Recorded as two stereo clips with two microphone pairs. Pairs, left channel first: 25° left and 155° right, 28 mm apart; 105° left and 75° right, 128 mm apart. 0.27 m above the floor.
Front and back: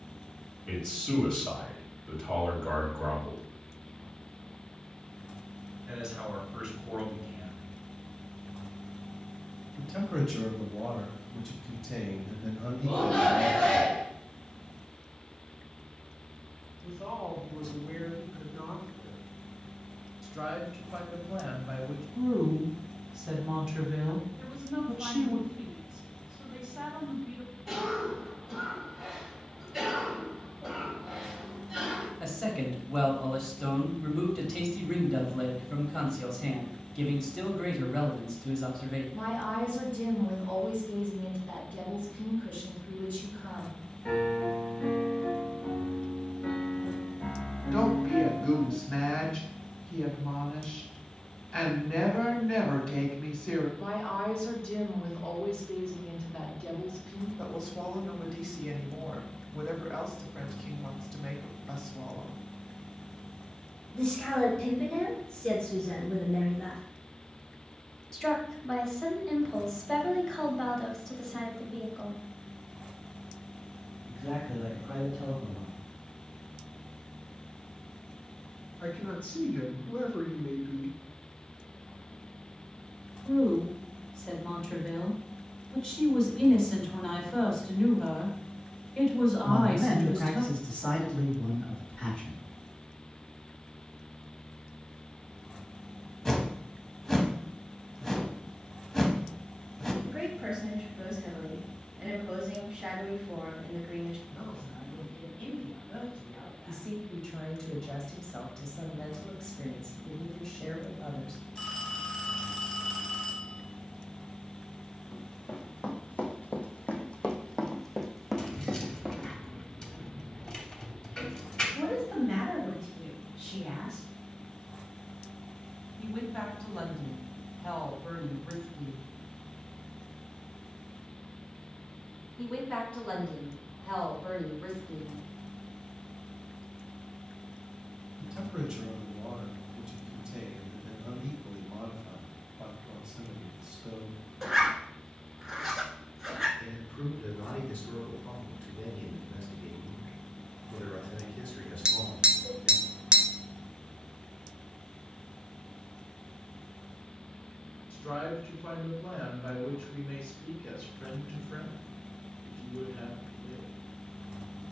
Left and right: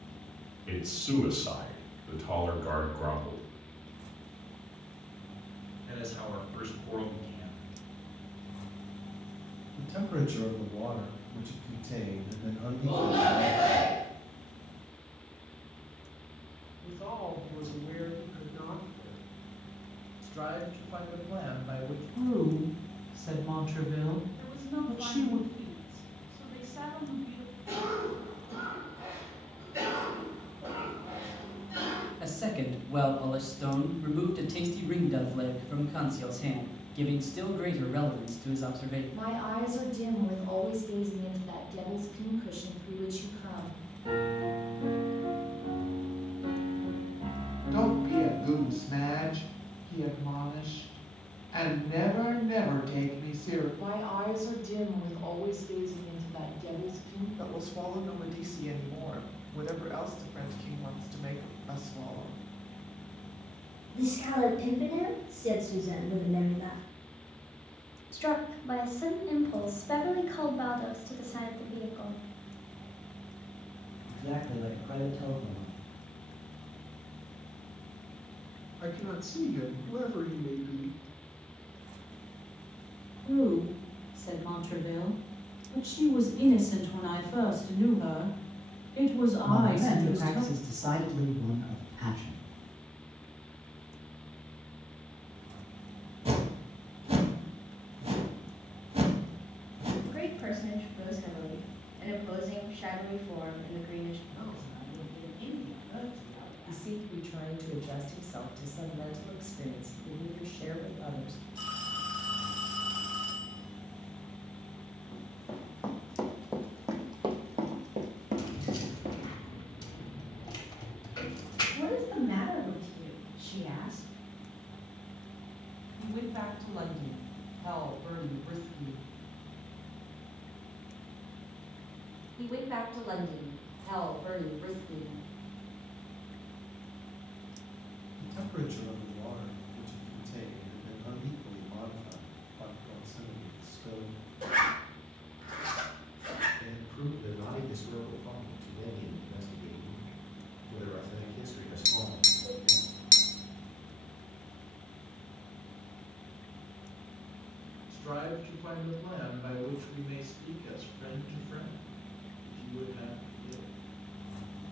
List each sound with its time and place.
0.7 s a man speaking: 5° left, 1.5 m
5.9 s a man speaking: 85° right, 1.6 m
9.8 s a man speaking: 40° right, 0.9 m
12.8 s a shout: 60° left, 2.5 m
16.8 s a woman speaking: 55° left, 1.3 m
20.2 s a man speaking: 75° right, 0.9 m
22.1 s a woman speaking: 145° right, 1.4 m
24.4 s a woman speaking: 90° right, 1.3 m
27.7 s a cough: 75° right, 1.2 m
32.2 s a man speaking: 10° left, 1.1 m
39.1 s a woman speaking: 10° left, 2.5 m
44.0 s a piano: 25° right, 0.7 m
47.7 s a woman speaking: 65° left, 1.7 m
53.8 s a woman speaking: 40° left, 2.5 m
57.4 s a woman speaking: straight ahead, 1.2 m
63.9 s a woman speaking: 80° left, 2.5 m
68.1 s a woman speaking: 75° left, 1.0 m
74.1 s a man speaking: 55° right, 2.5 m
78.8 s a man speaking: 15° left, 2.0 m
83.2 s a woman speaking: 60° left, 1.6 m
89.4 s a man speaking: 20° right, 2 m
96.2 s a whoosh: 45° right, 0.6 m
100.0 s a woman speaking: 140° right, 1.6 m
104.3 s a man speaking: 45° left, 1.9 m
106.7 s a woman speaking: 35° left, 1.0 m
111.5 s a phone ringing: 30° right, 1.2 m
115.1 s running footsteps: 40° left, 1.3 m; by 119.3 s 80° right, 1.3 m
118.4 s keys jangling: 75° left, 0.7 m
121.8 s a woman speaking: 40° right, 1.2 m
126.0 s a woman speaking: 25° right, 1.5 m
132.4 s a woman speaking: 5° right, 2.5 m
138.2 s a man speaking: 120° right, 1.1 m
144.4 s a zipper: 70° right, 1.1 m
146.6 s a man speaking: 40° left, 2.5 m
151.8 s tapping: 90° right, 0.5 m
157.9 s a man speaking: 5° left, 3 m